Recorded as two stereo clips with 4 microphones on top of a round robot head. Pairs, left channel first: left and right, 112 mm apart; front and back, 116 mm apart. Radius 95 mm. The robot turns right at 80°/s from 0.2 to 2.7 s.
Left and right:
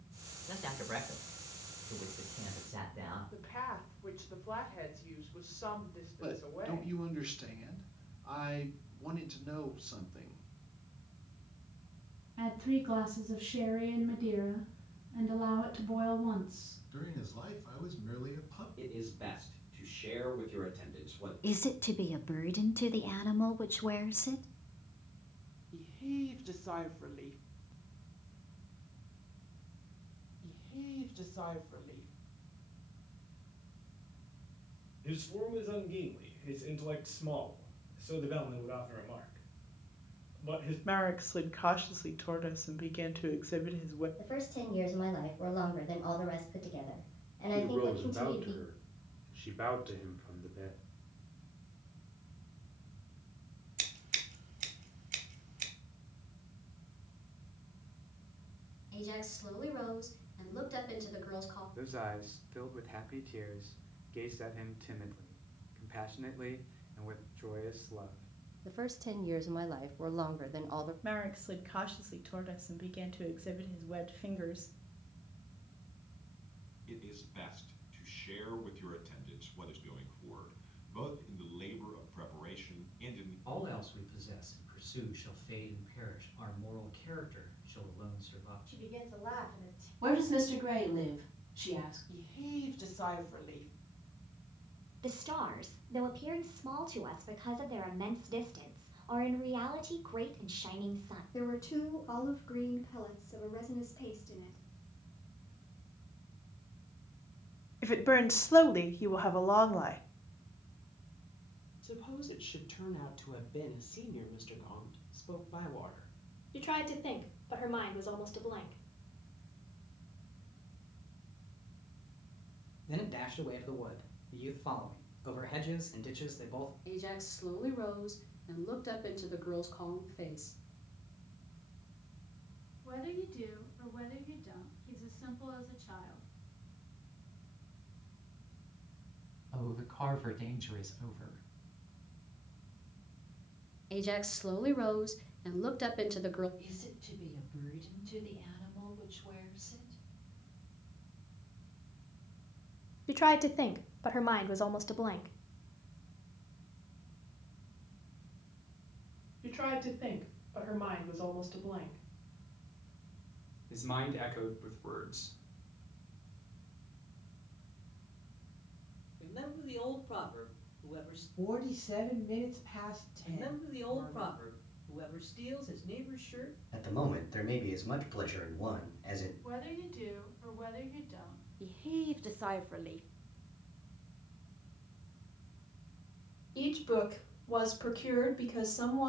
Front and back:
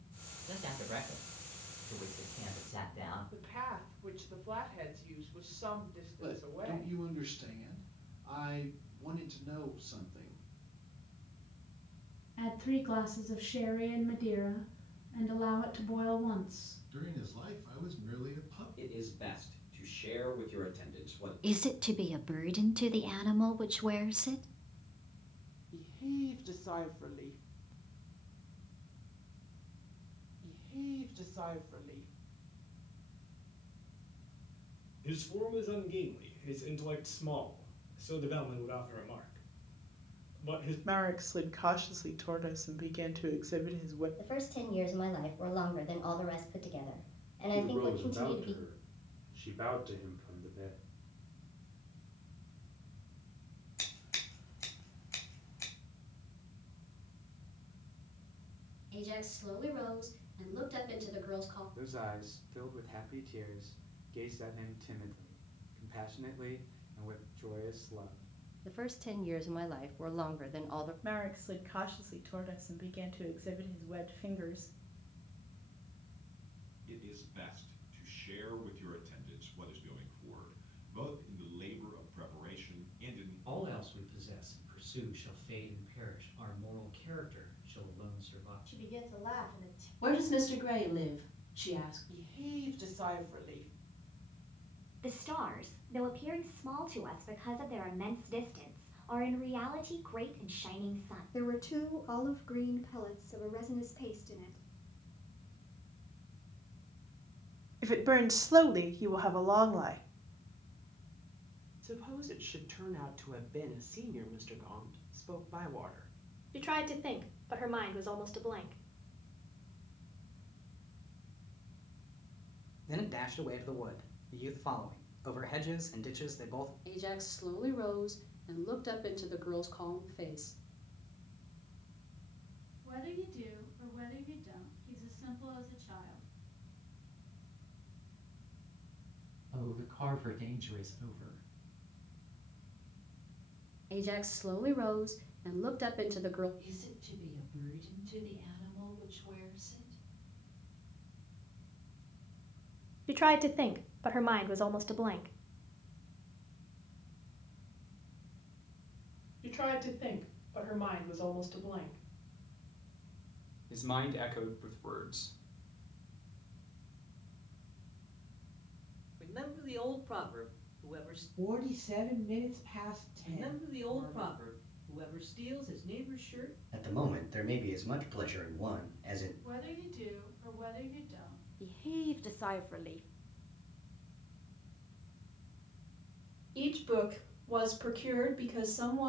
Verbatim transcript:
Just after breakfast, to which the camp had sat down. The path which the Flatheads used was some But distance away. Don't you understand? I wanted to know something. Add three glasses of sherry and Madeira, and allow it to boil once. During his life, I was merely a pup. It is best to share with your attendants what... Is it to be a burden to the animal which wears it? He heaved a sigh of relief. He heaved a sigh of relief. His form is ungainly, his intellect small, so development would often remark. But his... Marek slid cautiously toward us and began to exhibit his whip. The first ten years of my life were longer than all the rest put together, and he I think what continued to be... Her. She bowed to him from the bed. Ajax slowly rose and looked up into the girl's call. Those eyes, filled with happy tears, gazed at him timidly, compassionately, and with joyous love. The first ten years of my life were longer than all the... Marek slid cautiously toward us and began to exhibit his webbed fingers. It is best to share with your attendants what is going forward, both in the labor of preparation and in... All else we possess and pursue shall fade and perish. Our moral character shall alone survive. She began to laugh and it... Where does Mister Gray live? She asked. He heaved a sigh of relief. The stars, though appearing small to us because of their immense distance, are in reality great and shining suns. There were two olive green pellets of a resinous paste in it. If it burns slowly, you will have a long life. Suppose it should turn out to have been a senior, Mister Gaunt, spoke Bywater. She tried to think, but her mind was almost a blank. Then it dashed away to the wood, the youth following. Over hedges and ditches they both... Ajax slowly rose and looked up into the girl's calm face. Whether you do or whether you don't, he's as simple as a child. Oh, the Carver danger is over. Ajax slowly rose and looked up into the girl. Is it to be a burden to the animal which wears it? She tried to think, but her mind was almost a blank. She tried to think, but her mind was almost a blank. His mind echoed with words. Remember the old proverb, whoever... Forty-seven minutes past ten. Remember the old Margaret. proverb, whoever steals his neighbor's shirt... At the moment, there may be as much pleasure in one as in... Whether you do or whether you don't... He heaved a sigh of relief. Each book was procured because someone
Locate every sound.
0.5 s a man speaking: 155° left, 2.5 m; by 3.2 s 25° right, 2.5 m
3.3 s a woman speaking: 155° left, 1.9 m
6.2 s a man speaking: 170° right, 1.3 m
12.4 s a woman speaking: 35° right, 3 m
16.9 s a man speaking: 145° left, 5 m
18.8 s a man speaking: 15° right, 2.5 m
21.4 s a woman speaking: 115° left, 0.7 m
25.7 s a woman speaking: straight ahead, 0.9 m
30.4 s a woman speaking: 135° left, 2.5 m
35.0 s a man speaking: 15° right, 2.0 m
40.9 s a woman speaking: 145° left, 0.9 m
44.2 s a woman speaking: 30° left, 2.5 m
47.5 s a man speaking: 160° right, 1.6 m
53.8 s scissors: 75° right, 0.9 m
58.9 s a woman speaking: 145° left, 5 m
61.8 s a man speaking: 160° right, 1.5 m
68.7 s a woman speaking: 100° right, 0.7 m
71.0 s a woman speaking: 145° right, 1.0 m
76.9 s a man speaking: 170° left, 5 m
83.5 s a man speaking: 145° left, 5 m
88.7 s a woman speaking: 10° left, 3 m
90.0 s a woman speaking: 30° right, 3.5 m
92.1 s a woman speaking: 140° left, 3 m
95.0 s a woman speaking: 110° right, 1.3 m
101.3 s a woman speaking: 45° left, 1.3 m
107.8 s a woman speaking: 140° left, 0.9 m
111.8 s a woman speaking: 110° left, 1.6 m
116.5 s a woman speaking: 105° left, 2 m
122.9 s a man speaking: 50° left, 1.5 m
126.8 s a woman speaking: 40° left, 1.3 m
132.8 s a woman speaking: 165° left, 4 m
139.5 s a woman speaking: 175° left, 3.5 m
143.9 s a woman speaking: 170° left, 1.0 m
146.6 s a woman speaking: straight behind, 2.5 m
153.1 s a woman speaking: 125° left, 0.8 m
159.4 s a woman speaking: 15° right, 3 m
163.7 s a man speaking: 30° left, 1.9 m
169.2 s a man speaking: 100° left, 2.0 m
171.4 s a woman speaking: 145° left, 2.5 m
173.2 s a man speaking: 150° left, 2.5 m
176.7 s a man speaking: 140° left, 4 m
179.4 s a woman speaking: 165° left, 4.5 m
181.6 s a woman speaking: 45° right, 0.7 m
186.6 s a woman speaking: 140° left, 2.5 m